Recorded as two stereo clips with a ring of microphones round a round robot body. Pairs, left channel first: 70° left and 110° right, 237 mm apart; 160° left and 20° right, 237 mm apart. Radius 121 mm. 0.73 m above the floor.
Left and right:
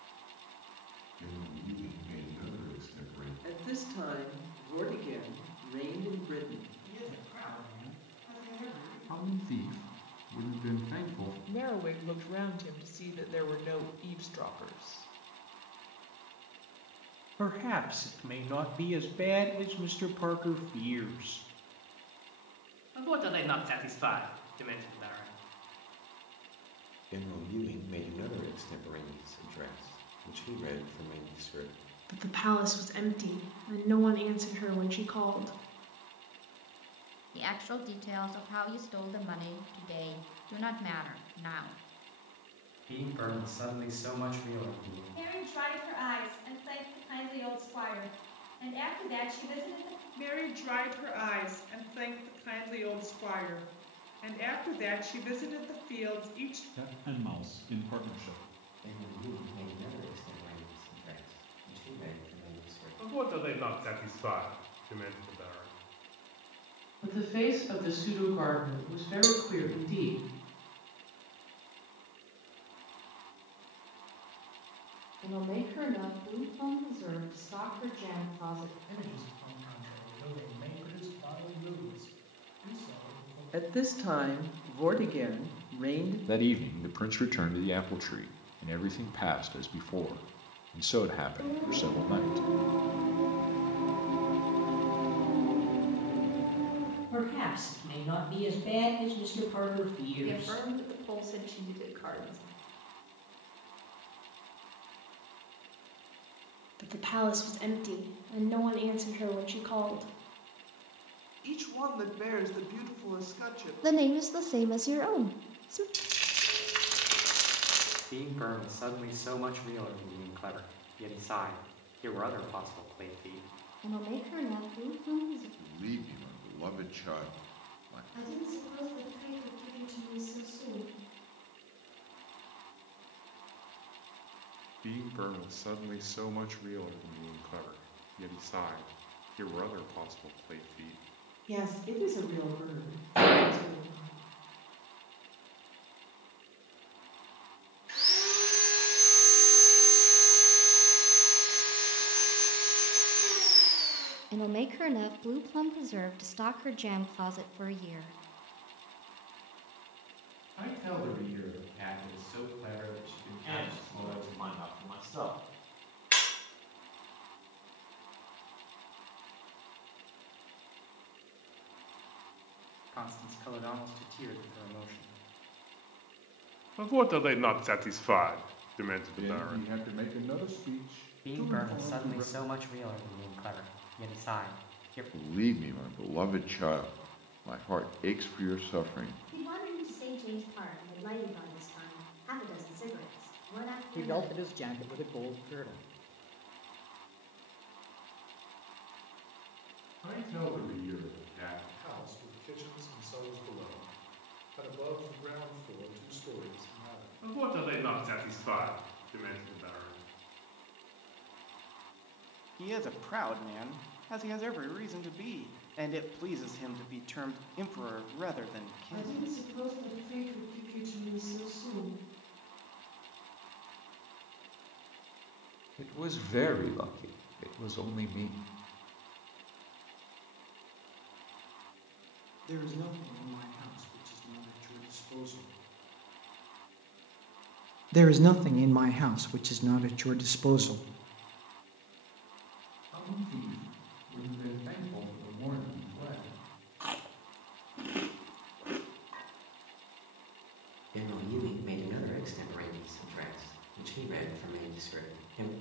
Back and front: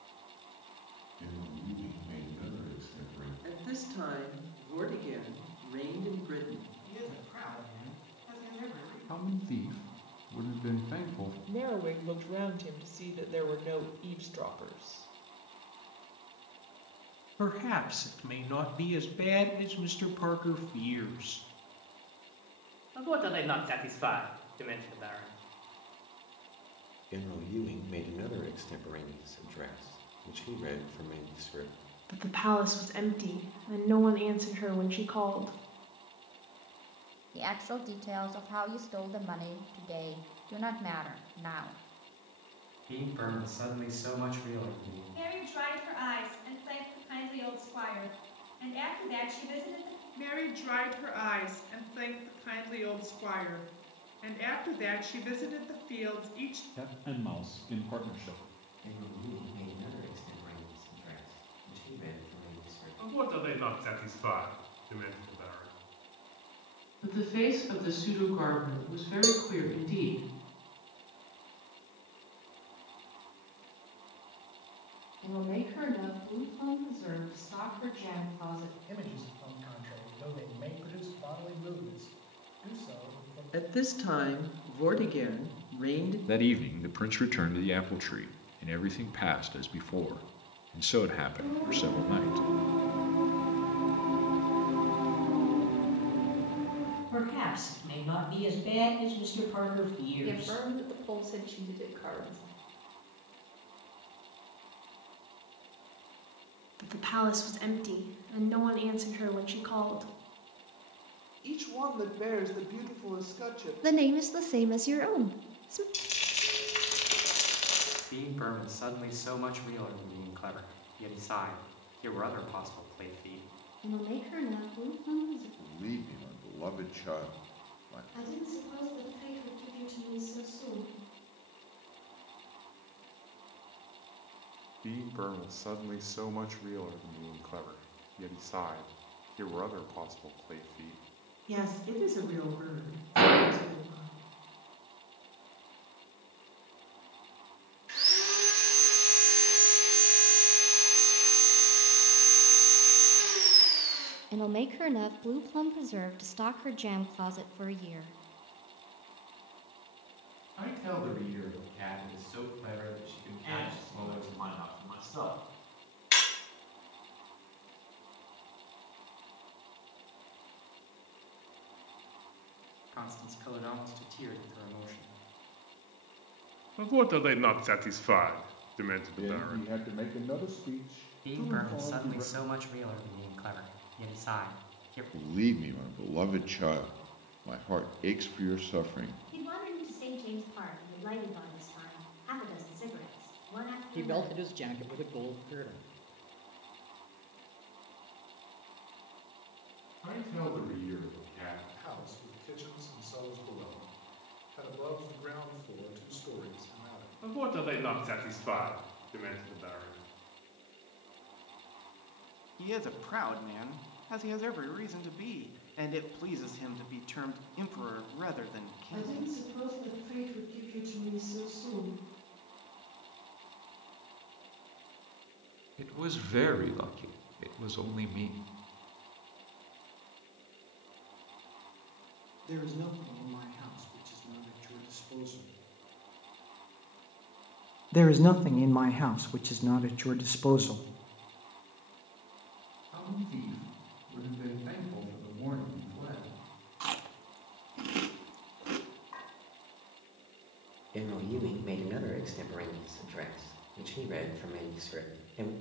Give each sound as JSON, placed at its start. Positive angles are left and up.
{"t": 1.2, "sound": "a man speaking", "azimuth_deg": -90, "distance_m": 4.0}
{"t": 3.4, "sound": "a woman speaking", "azimuth_deg": -60, "distance_m": 2.0}
{"t": 6.8, "sound": "a man speaking", "azimuth_deg": 140, "distance_m": 6.0}
{"t": 9.1, "sound": "a man speaking", "azimuth_deg": 105, "distance_m": 1.2}
{"t": 11.5, "sound": "a woman speaking", "azimuth_deg": 30, "distance_m": 0.8}
{"t": 17.4, "sound": "a man speaking", "azimuth_deg": 165, "distance_m": 1.0}
{"t": 22.9, "sound": "a man speaking", "azimuth_deg": -105, "distance_m": 1.8}
{"t": 27.1, "sound": "a man speaking", "azimuth_deg": 115, "distance_m": 1.2}
{"t": 32.1, "sound": "a woman speaking", "azimuth_deg": -105, "distance_m": 1.3}
{"t": 37.3, "sound": "a woman speaking", "azimuth_deg": 50, "distance_m": 0.9}
{"t": 42.9, "sound": "a man speaking", "azimuth_deg": -70, "distance_m": 3.0}
{"t": 45.1, "sound": "a woman speaking", "azimuth_deg": 140, "distance_m": 4.5}
{"t": 50.2, "sound": "a woman speaking", "azimuth_deg": 115, "distance_m": 2.0}
{"t": 56.8, "sound": "a man speaking", "azimuth_deg": -115, "distance_m": 1.0}
{"t": 58.8, "sound": "a man speaking", "azimuth_deg": 175, "distance_m": 4.0}
{"t": 63.0, "sound": "a man speaking", "azimuth_deg": -30, "distance_m": 1.6}
{"t": 67.0, "sound": "a woman speaking", "azimuth_deg": 150, "distance_m": 5.0}
{"t": 69.2, "sound": "a cowbell", "azimuth_deg": -100, "distance_m": 1.0}
{"t": 75.2, "sound": "a woman speaking", "azimuth_deg": 170, "distance_m": 2.5}
{"t": 78.9, "sound": "a man speaking", "azimuth_deg": -115, "distance_m": 3.5}
{"t": 83.5, "sound": "a woman speaking", "azimuth_deg": 165, "distance_m": 1.1}
{"t": 86.3, "sound": "a man speaking", "azimuth_deg": 135, "distance_m": 0.7}
{"t": 91.4, "sound": "singing", "azimuth_deg": -65, "distance_m": 2.5}
{"t": 97.1, "sound": "a man speaking", "azimuth_deg": 130, "distance_m": 6.0}
{"t": 100.2, "sound": "a woman speaking", "azimuth_deg": -90, "distance_m": 2.5}
{"t": 106.8, "sound": "a woman speaking", "azimuth_deg": -45, "distance_m": 1.3}
{"t": 111.4, "sound": "a woman speaking", "azimuth_deg": -95, "distance_m": 1.6}
{"t": 113.8, "sound": "a woman speaking", "azimuth_deg": -45, "distance_m": 0.6}
{"t": 115.9, "sound": "frying", "azimuth_deg": -140, "distance_m": 1.0}
{"t": 118.1, "sound": "a man speaking", "azimuth_deg": 165, "distance_m": 1.7}
{"t": 123.8, "sound": "a woman speaking", "azimuth_deg": 175, "distance_m": 1.2}
{"t": 125.6, "sound": "a man speaking", "azimuth_deg": -125, "distance_m": 1.1}
{"t": 128.1, "sound": "a woman speaking", "azimuth_deg": 175, "distance_m": 5.5}
{"t": 134.8, "sound": "a man speaking", "azimuth_deg": -95, "distance_m": 0.9}
{"t": 141.5, "sound": "a woman speaking", "azimuth_deg": -50, "distance_m": 1.9}
{"t": 143.2, "sound": "a gunshot", "azimuth_deg": -45, "distance_m": 4.5}
{"t": 147.9, "sound": "sawing", "azimuth_deg": -60, "distance_m": 3.5}
{"t": 154.3, "sound": "a woman speaking", "azimuth_deg": -70, "distance_m": 0.5}
{"t": 160.6, "sound": "a man speaking", "azimuth_deg": -65, "distance_m": 5.0}
{"t": 163.4, "sound": "a man speaking", "azimuth_deg": -35, "distance_m": 5.5}
{"t": 166.1, "sound": "breaking glass", "azimuth_deg": 150, "distance_m": 3.0}
{"t": 172.9, "sound": "a man speaking", "azimuth_deg": 150, "distance_m": 1.8}
{"t": 176.8, "sound": "a man speaking", "azimuth_deg": -25, "distance_m": 0.7}
{"t": 179.2, "sound": "a man speaking", "azimuth_deg": -125, "distance_m": 0.9}
{"t": 181.2, "sound": "a man speaking", "azimuth_deg": -15, "distance_m": 1.4}
{"t": 185.1, "sound": "a man speaking", "azimuth_deg": -10, "distance_m": 0.6}
{"t": 189.3, "sound": "a woman speaking", "azimuth_deg": 145, "distance_m": 3.0}
{"t": 193.9, "sound": "a man speaking", "azimuth_deg": -5, "distance_m": 0.9}
{"t": 200.0, "sound": "a man speaking", "azimuth_deg": 150, "distance_m": 5.5}
{"t": 201.7, "sound": "a man speaking", "azimuth_deg": -170, "distance_m": 2.5}
{"t": 207.2, "sound": "a man speaking", "azimuth_deg": -110, "distance_m": 2.0}
{"t": 212.6, "sound": "a man speaking", "azimuth_deg": 155, "distance_m": 0.9}
{"t": 218.9, "sound": "a woman speaking", "azimuth_deg": -85, "distance_m": 3.5}
{"t": 225.8, "sound": "a man speaking", "azimuth_deg": -10, "distance_m": 0.9}
{"t": 232.4, "sound": "a man speaking", "azimuth_deg": -75, "distance_m": 2.0}
{"t": 237.9, "sound": "a man speaking", "azimuth_deg": -125, "distance_m": 0.5}
{"t": 242.9, "sound": "a man speaking", "azimuth_deg": -70, "distance_m": 4.0}
{"t": 246.8, "sound": "chewing", "azimuth_deg": -30, "distance_m": 0.6}
{"t": 249.1, "sound": "a clink", "azimuth_deg": 180, "distance_m": 5.0}
{"t": 250.9, "sound": "a man speaking", "azimuth_deg": -110, "distance_m": 2.5}